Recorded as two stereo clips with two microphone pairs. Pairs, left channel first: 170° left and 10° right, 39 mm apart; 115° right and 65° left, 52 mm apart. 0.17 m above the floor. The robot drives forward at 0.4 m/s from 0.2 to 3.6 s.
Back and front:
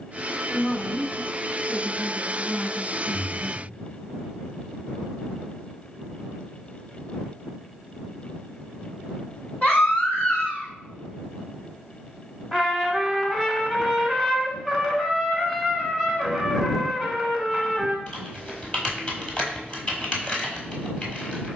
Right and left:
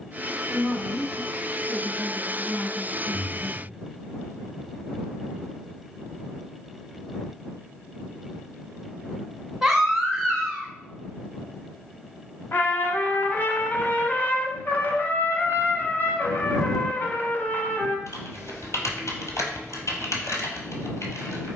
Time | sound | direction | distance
0.5 | a woman speaking | 160° right | 1.2 m
3.1 | breathing | 145° right | 1.0 m
9.6 | a baby crying | 150° left | 1.0 m
12.5 | a trumpet | 120° right | 0.8 m
18.1 | typing on a keyboard | 130° right | 1.0 m